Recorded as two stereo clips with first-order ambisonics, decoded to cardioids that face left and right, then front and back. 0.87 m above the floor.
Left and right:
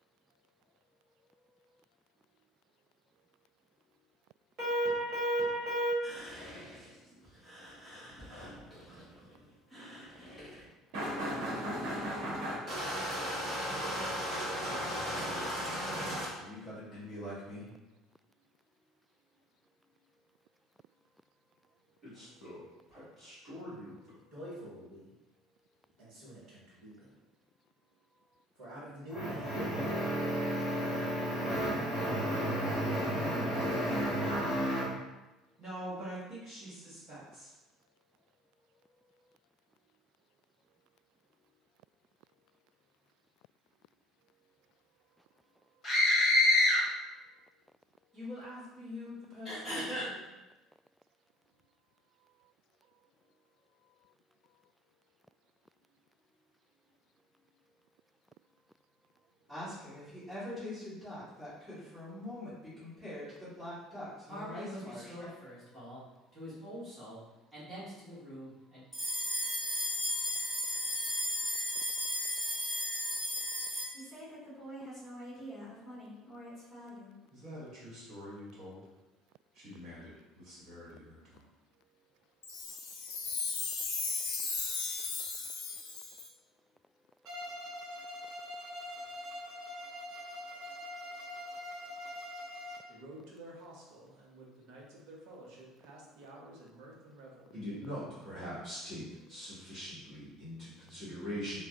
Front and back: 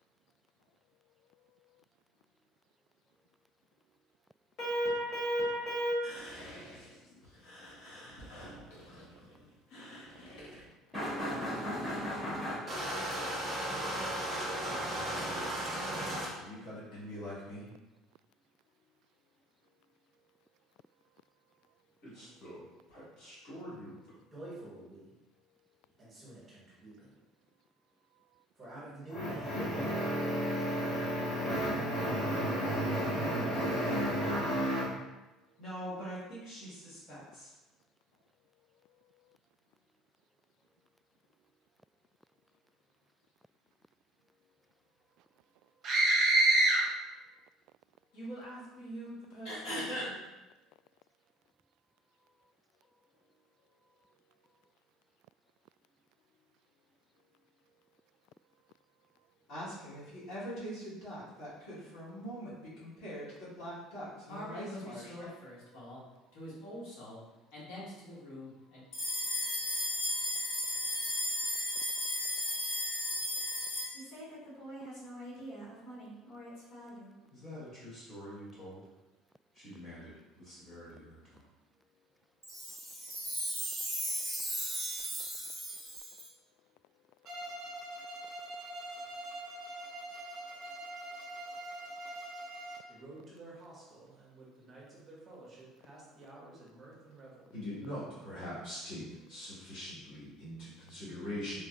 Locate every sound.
4.6 s an alarm: 45° right, 1.4 m
6.0 s whispering: 5° right, 0.9 m
10.9 s knocking: 75° right, 1.0 m
12.7 s crushing: 115° right, 0.8 m
16.4 s a man speaking: 35° left, 1.1 m
22.0 s a man speaking: straight ahead, 1.4 m
24.3 s a man speaking: 110° right, 1.1 m
29.1 s a drill: 10° left, 1.7 m
35.6 s a woman speaking: 40° right, 1.5 m
45.8 s a scream: 155° left, 0.8 m
48.1 s a woman speaking: 25° right, 1.1 m
49.5 s throat clearing: straight ahead, 1.7 m
59.5 s a woman speaking: 15° right, 1.6 m
64.3 s a man speaking: 5° right, 1.1 m
68.9 s a bell: 15° right, 1.5 m
73.9 s a woman speaking: straight ahead, 1.3 m
77.3 s a man speaking: 55° right, 1.2 m
82.4 s a chime: 90° left, 0.6 m
87.2 s a violin: 130° right, 0.5 m
92.9 s a man speaking: 110° right, 0.7 m
97.5 s a man speaking: 25° right, 1.5 m